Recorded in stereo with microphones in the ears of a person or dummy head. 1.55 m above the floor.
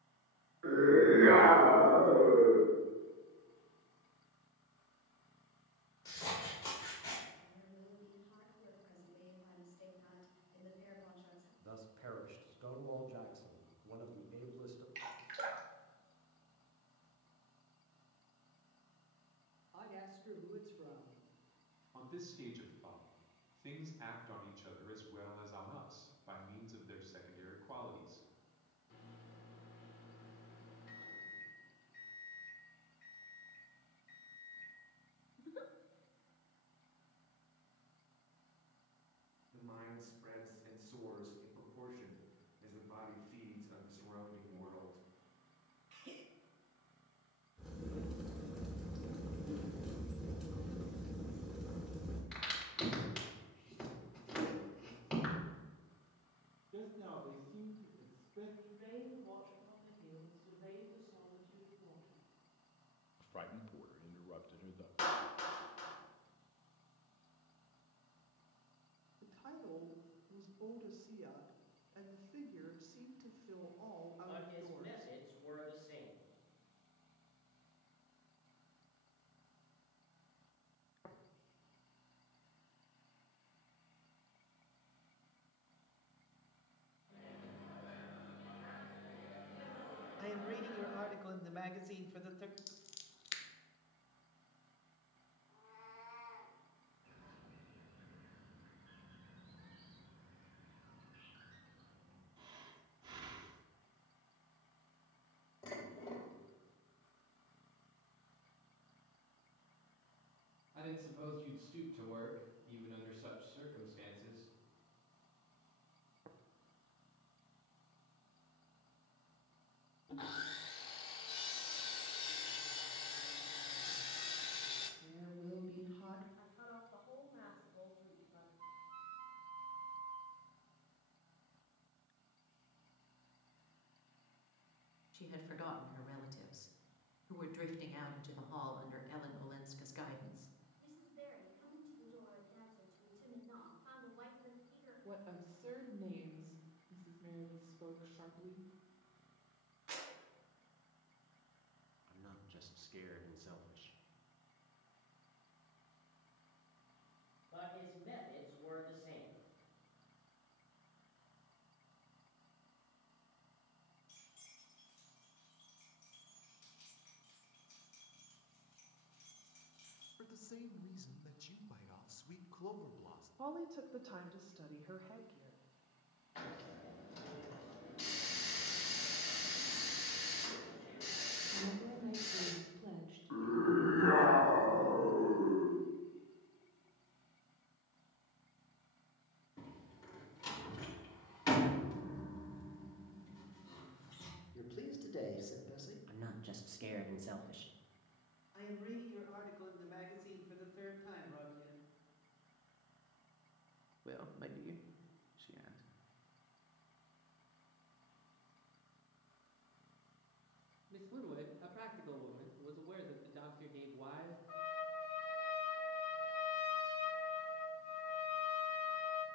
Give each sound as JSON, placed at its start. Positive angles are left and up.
{"t": 0.6, "sound": "a scream", "side_deg": -65, "distance_m": 3.5}
{"t": 6.0, "sound": "scissors", "side_deg": 20, "distance_m": 3.0}
{"t": 7.4, "sound": "a woman speaking", "side_deg": 80, "distance_m": 2.5}
{"t": 11.6, "sound": "a man speaking", "side_deg": -85, "distance_m": 1.3}
{"t": 14.9, "sound": "dripping", "side_deg": -40, "distance_m": 1.2}
{"t": 19.7, "sound": "a woman speaking", "side_deg": -55, "distance_m": 1.4}
{"t": 21.9, "sound": "a man speaking", "side_deg": -20, "distance_m": 2.0}
{"t": 28.9, "sound": "a microwave", "side_deg": 50, "distance_m": 1.4}
{"t": 35.4, "sound": "a giggle", "side_deg": 45, "distance_m": 0.7}
{"t": 39.5, "sound": "a man speaking", "side_deg": -85, "distance_m": 3.0}
{"t": 45.9, "sound": "a gasp", "side_deg": -35, "distance_m": 1.5}
{"t": 47.6, "sound": "a crack", "side_deg": 0, "distance_m": 1.3}
{"t": 52.3, "sound": "a crack", "side_deg": 5, "distance_m": 2.5}
{"t": 56.7, "sound": "a man speaking", "side_deg": -40, "distance_m": 1.5}
{"t": 58.6, "sound": "a woman speaking", "side_deg": -55, "distance_m": 3.0}
{"t": 63.2, "sound": "a man speaking", "side_deg": 30, "distance_m": 0.5}
{"t": 65.0, "sound": "a clap", "side_deg": 35, "distance_m": 1.4}
{"t": 69.2, "sound": "a woman speaking", "side_deg": -75, "distance_m": 1.2}
{"t": 74.3, "sound": "a man speaking", "side_deg": 65, "distance_m": 2.0}
{"t": 81.0, "sound": "tapping", "side_deg": 25, "distance_m": 0.8}
{"t": 87.1, "sound": "a microwave", "side_deg": 60, "distance_m": 1.2}
{"t": 90.2, "sound": "a man speaking", "side_deg": 0, "distance_m": 1.1}
{"t": 92.6, "sound": "scissors", "side_deg": 55, "distance_m": 0.9}
{"t": 95.5, "sound": "a cat meowing", "side_deg": 60, "distance_m": 2.5}
{"t": 97.0, "sound": "a bird", "side_deg": -80, "distance_m": 2.5}
{"t": 102.4, "sound": "breathing", "side_deg": -25, "distance_m": 0.5}
{"t": 105.6, "sound": "dishes clattering", "side_deg": 20, "distance_m": 3.5}
{"t": 110.7, "sound": "a man speaking", "side_deg": -40, "distance_m": 3.0}
{"t": 116.2, "sound": "tapping", "side_deg": -35, "distance_m": 0.6}
{"t": 120.1, "sound": "sawing", "side_deg": 25, "distance_m": 0.6}
{"t": 125.0, "sound": "a woman speaking", "side_deg": -10, "distance_m": 2.0}
{"t": 126.4, "sound": "a woman speaking", "side_deg": 50, "distance_m": 1.5}
{"t": 128.6, "sound": "a flute", "side_deg": -35, "distance_m": 0.6}
{"t": 135.1, "sound": "a woman speaking", "side_deg": 90, "distance_m": 1.2}
{"t": 140.8, "sound": "a woman speaking", "side_deg": -80, "distance_m": 3.0}
{"t": 145.0, "sound": "a woman speaking", "side_deg": -20, "distance_m": 1.3}
{"t": 149.9, "sound": "a clap", "side_deg": -65, "distance_m": 2.0}
{"t": 152.1, "sound": "a man speaking", "side_deg": -65, "distance_m": 1.0}
{"t": 157.5, "sound": "a man speaking", "side_deg": 45, "distance_m": 2.5}
{"t": 164.1, "sound": "keys jangling", "side_deg": 50, "distance_m": 3.0}
{"t": 170.2, "sound": "a man speaking", "side_deg": 70, "distance_m": 0.7}
{"t": 173.4, "sound": "a woman speaking", "side_deg": -25, "distance_m": 0.8}
{"t": 176.3, "sound": "a hiss", "side_deg": 40, "distance_m": 2.5}
{"t": 181.5, "sound": "a woman speaking", "side_deg": -40, "distance_m": 1.3}
{"t": 183.3, "sound": "a scream", "side_deg": 75, "distance_m": 1.6}
{"t": 189.6, "sound": "a door slam", "side_deg": 20, "distance_m": 2.5}
{"t": 194.5, "sound": "a man speaking", "side_deg": 25, "distance_m": 1.2}
{"t": 196.1, "sound": "a man speaking", "side_deg": -40, "distance_m": 0.9}
{"t": 198.5, "sound": "a man speaking", "side_deg": 15, "distance_m": 3.0}
{"t": 204.1, "sound": "a man speaking", "side_deg": -20, "distance_m": 0.6}
{"t": 210.9, "sound": "a man speaking", "side_deg": -50, "distance_m": 0.7}
{"t": 214.5, "sound": "a trumpet", "side_deg": 80, "distance_m": 1.3}